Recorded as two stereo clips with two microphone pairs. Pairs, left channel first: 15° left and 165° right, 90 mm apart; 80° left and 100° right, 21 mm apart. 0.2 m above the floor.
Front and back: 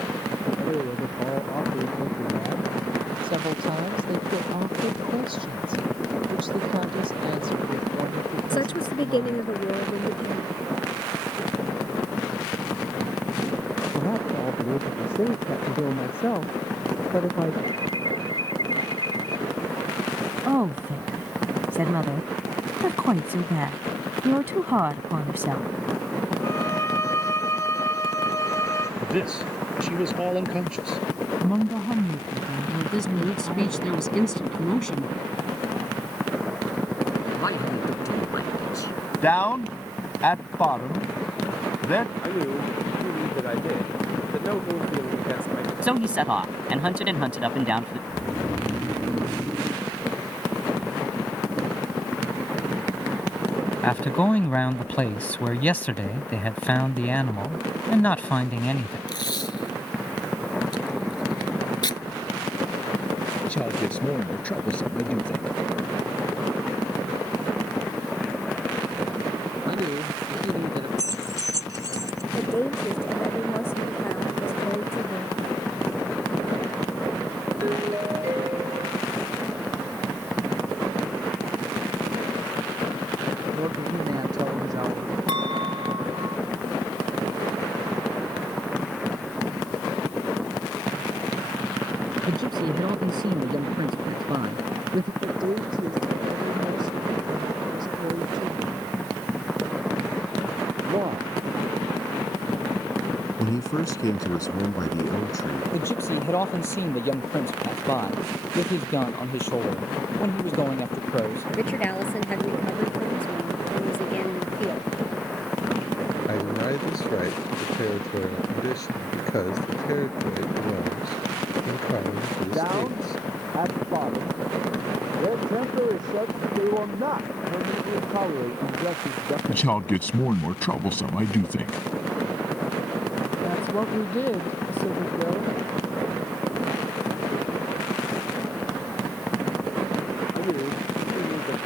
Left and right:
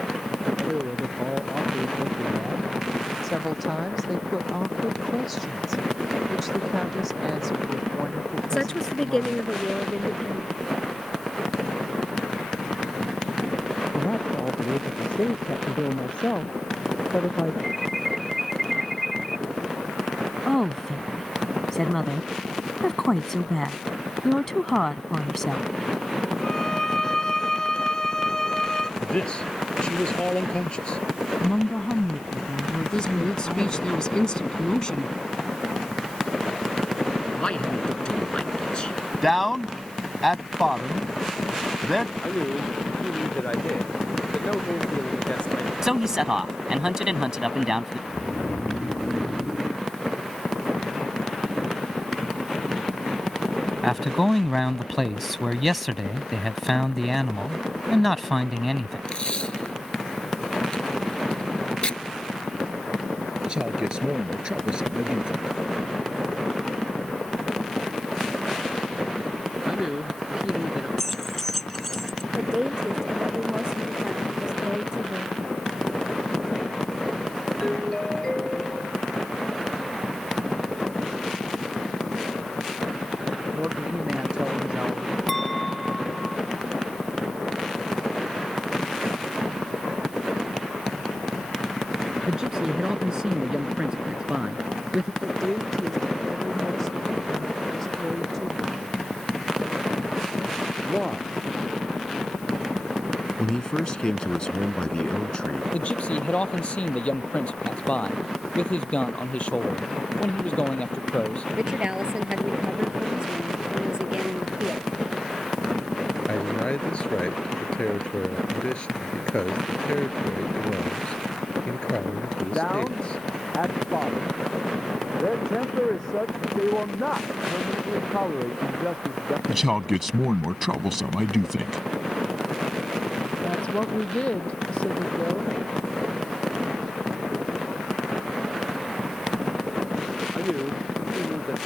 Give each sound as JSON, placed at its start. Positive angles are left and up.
{"t": 0.5, "sound": "a man speaking", "azimuth_deg": -45}
{"t": 3.2, "sound": "a woman speaking", "azimuth_deg": 175}
{"t": 8.5, "sound": "a woman speaking", "azimuth_deg": 30}
{"t": 13.9, "sound": "a woman speaking", "azimuth_deg": 80}
{"t": 17.6, "sound": "an alarm", "azimuth_deg": 175}
{"t": 20.5, "sound": "a woman speaking", "azimuth_deg": 145}
{"t": 26.4, "sound": "a violin", "azimuth_deg": 40}
{"t": 29.0, "sound": "a man speaking", "azimuth_deg": 115}
{"t": 31.4, "sound": "a woman speaking", "azimuth_deg": 85}
{"t": 32.8, "sound": "a woman speaking", "azimuth_deg": 95}
{"t": 37.4, "sound": "a man speaking", "azimuth_deg": 55}
{"t": 39.2, "sound": "a man speaking", "azimuth_deg": 0}
{"t": 42.2, "sound": "a man speaking", "azimuth_deg": 85}
{"t": 45.8, "sound": "a man speaking", "azimuth_deg": -115}
{"t": 48.1, "sound": "snoring", "azimuth_deg": 105}
{"t": 53.8, "sound": "a man speaking", "azimuth_deg": -5}
{"t": 59.1, "sound": "tape being pulled", "azimuth_deg": 50}
{"t": 63.4, "sound": "a man speaking", "azimuth_deg": -60}
{"t": 69.7, "sound": "a man speaking", "azimuth_deg": -160}
{"t": 71.0, "sound": "keys jangling", "azimuth_deg": 155}
{"t": 72.3, "sound": "a woman speaking", "azimuth_deg": -50}
{"t": 77.6, "sound": "a doorbell", "azimuth_deg": 140}
{"t": 83.5, "sound": "a man speaking", "azimuth_deg": -120}
{"t": 85.3, "sound": "a clink", "azimuth_deg": 165}
{"t": 92.3, "sound": "a man speaking", "azimuth_deg": -145}
{"t": 95.2, "sound": "a woman speaking", "azimuth_deg": 160}
{"t": 100.8, "sound": "a man speaking", "azimuth_deg": 160}
{"t": 103.4, "sound": "a man speaking", "azimuth_deg": 55}
{"t": 105.7, "sound": "a man speaking", "azimuth_deg": 75}
{"t": 111.6, "sound": "a woman speaking", "azimuth_deg": -60}
{"t": 116.3, "sound": "a man speaking", "azimuth_deg": 60}
{"t": 122.5, "sound": "a man speaking", "azimuth_deg": 155}
{"t": 129.5, "sound": "a man speaking", "azimuth_deg": -35}
{"t": 133.4, "sound": "a woman speaking", "azimuth_deg": 85}
{"t": 140.3, "sound": "a man speaking", "azimuth_deg": -25}